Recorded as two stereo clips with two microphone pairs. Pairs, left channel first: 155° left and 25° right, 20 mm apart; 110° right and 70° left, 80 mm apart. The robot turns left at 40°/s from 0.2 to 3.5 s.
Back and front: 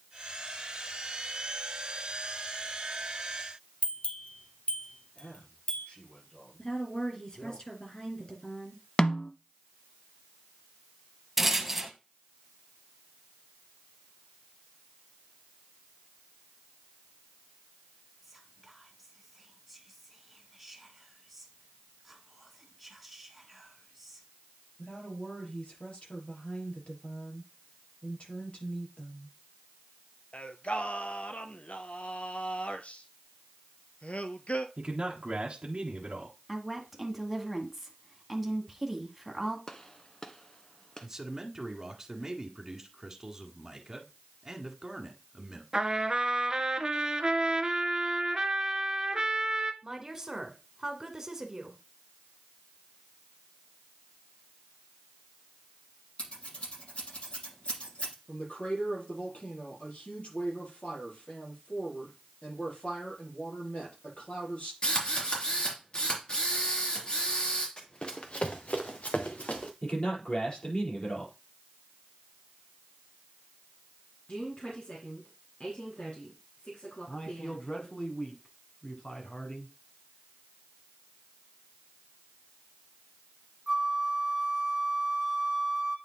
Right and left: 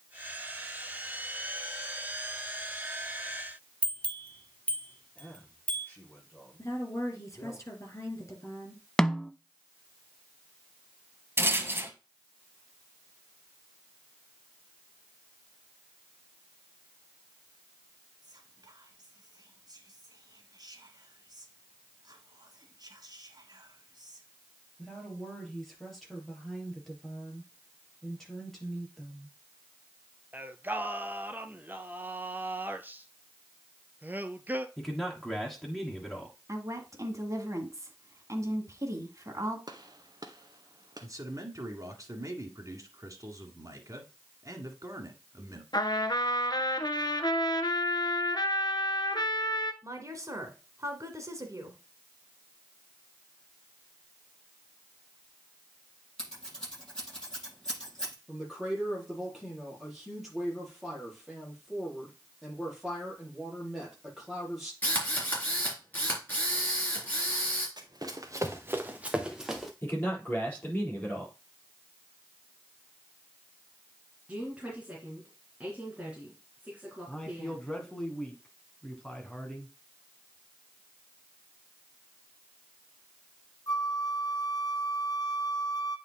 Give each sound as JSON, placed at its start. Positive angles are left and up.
{"t": 3.8, "sound": "a bell", "azimuth_deg": 180, "distance_m": 1.5}
{"t": 5.2, "sound": "a man speaking", "azimuth_deg": 175, "distance_m": 6.5}
{"t": 6.6, "sound": "a woman speaking", "azimuth_deg": -160, "distance_m": 4.0}
{"t": 9.0, "sound": "a snare drum", "azimuth_deg": 175, "distance_m": 0.7}
{"t": 11.4, "sound": "a rattle", "azimuth_deg": 50, "distance_m": 0.9}
{"t": 18.2, "sound": "whispering", "azimuth_deg": 65, "distance_m": 2.0}
{"t": 24.8, "sound": "a woman speaking", "azimuth_deg": 165, "distance_m": 3.5}
{"t": 30.3, "sound": "singing", "azimuth_deg": 140, "distance_m": 0.7}
{"t": 34.8, "sound": "a man speaking", "azimuth_deg": -30, "distance_m": 1.4}
{"t": 36.5, "sound": "a woman speaking", "azimuth_deg": 65, "distance_m": 1.9}
{"t": 39.7, "sound": "a gunshot", "azimuth_deg": 100, "distance_m": 1.0}
{"t": 41.0, "sound": "a man speaking", "azimuth_deg": 45, "distance_m": 1.6}
{"t": 45.7, "sound": "a trumpet", "azimuth_deg": -85, "distance_m": 0.9}
{"t": 49.8, "sound": "a woman speaking", "azimuth_deg": 35, "distance_m": 1.7}
{"t": 56.2, "sound": "scissors", "azimuth_deg": 170, "distance_m": 7.0}
{"t": 58.3, "sound": "a woman speaking", "azimuth_deg": 160, "distance_m": 5.0}
{"t": 64.8, "sound": "a drill", "azimuth_deg": -175, "distance_m": 3.5}
{"t": 67.8, "sound": "running footsteps", "azimuth_deg": 105, "distance_m": 1.7}
{"t": 69.8, "sound": "a man speaking", "azimuth_deg": -175, "distance_m": 4.5}
{"t": 74.3, "sound": "a woman speaking", "azimuth_deg": 145, "distance_m": 3.0}
{"t": 77.1, "sound": "a man speaking", "azimuth_deg": 175, "distance_m": 2.0}
{"t": 83.7, "sound": "a flute", "azimuth_deg": -90, "distance_m": 1.1}